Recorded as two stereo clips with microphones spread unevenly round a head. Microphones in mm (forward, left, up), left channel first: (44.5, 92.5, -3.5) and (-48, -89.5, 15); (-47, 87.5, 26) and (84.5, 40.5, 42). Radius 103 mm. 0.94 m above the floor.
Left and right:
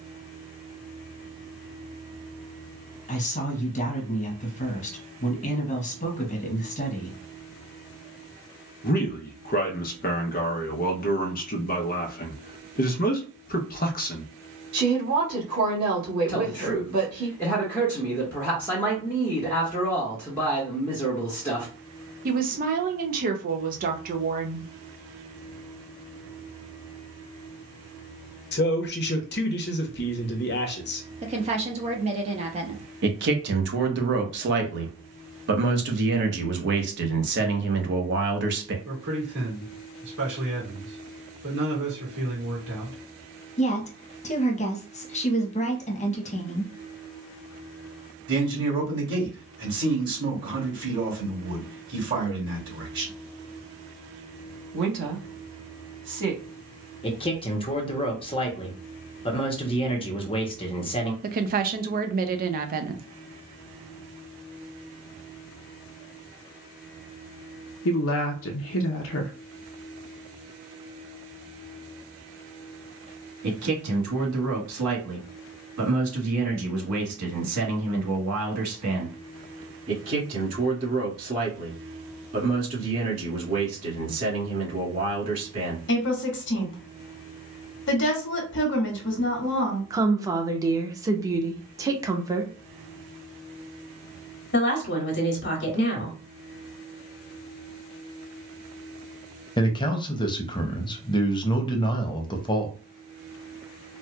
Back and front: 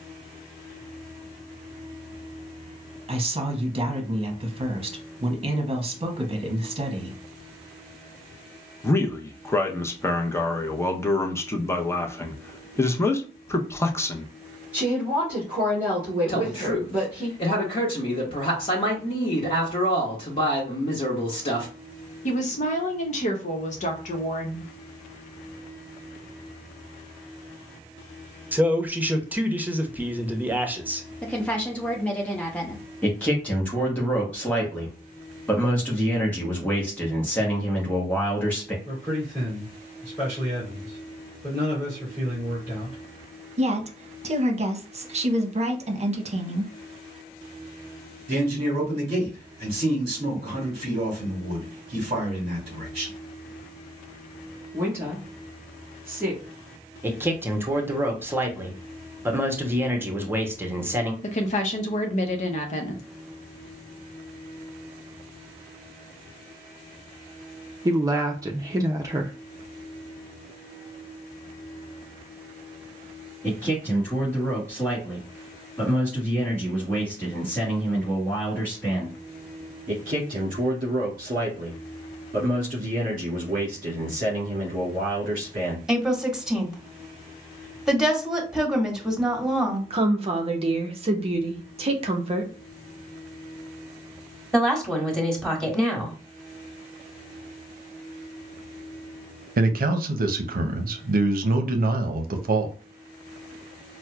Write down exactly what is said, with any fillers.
I saw you doubted me at the first, when Annabelle spoke of it in the study. Really? Cried Miss Berengaria, while Durham stood by laughing. It is most perplexing. She had wanted Coronel to wait Tell with the her, truth. but he... It had occurred to me that perhaps I might need, after all, to buy the miserable stuff. He was smiling and cheerful, was Doctor Warren. So she shoved two dishes of peas into the ashes. The confessions were admitted in Evan. It kicked him toward the rope slightly, but most of the energy was wasted in sending him into a wilder space. We're pretty thin, especially Evans, but none of us are feeling worked out. Yet, to her guests, she was bright and entertaining. The engineer opened the gate, and seeing smoke a hundred feet off in the wood, he fired in that direction. Winter, sick. It kicked him toward the rope slightly, but most of the energy was wasted in sending... The confessions were admitted in Evan. He laughed and hit at her. It kicked him toward the rope slightly, but most of the energy was wasted in sending him into a wilder spin. It kicked him toward the rope slightly, but most of the energy was wasted in sending him into a wilder spin. April sixteenth. The desolate pilgrimage was not long. Come, father dear, said Beauty. Take comfort. The last one was in his pocket now. In accounts of this occurrence, there is no denial of the fall.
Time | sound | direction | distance
3.1 | a woman speaking | 25° left | 0.9 m
8.8 | a man speaking | 95° left | 0.8 m
14.7 | a woman speaking | 100° right | 2 m
16.3 | a man speaking | 135° left | 1.2 m
22.2 | a woman speaking | 165° right | 0.8 m
28.5 | a man speaking | 60° left | 0.9 m
31.2 | a woman speaking | 145° right | 0.9 m
33.0 | a man speaking | 130° right | 0.9 m
38.9 | a man speaking | 100° right | 1.8 m
43.6 | a woman speaking | 15° left | 0.9 m
48.3 | a man speaking | 75° right | 2 m
54.7 | a woman speaking | 95° right | 1.1 m
57.0 | a man speaking | 50° left | 0.8 m
61.2 | a woman speaking | 165° right | 0.6 m
67.8 | a woman speaking | 50° left | 0.5 m
73.4 | a man speaking | 120° right | 1.7 m
79.9 | a man speaking | 65° right | 1.9 m
85.9 | a woman speaking | 70° left | 1.3 m
89.9 | a woman speaking | 45° right | 0.7 m
94.5 | a woman speaking | 80° left | 1.5 m
99.6 | a man speaking | 5° right | 0.7 m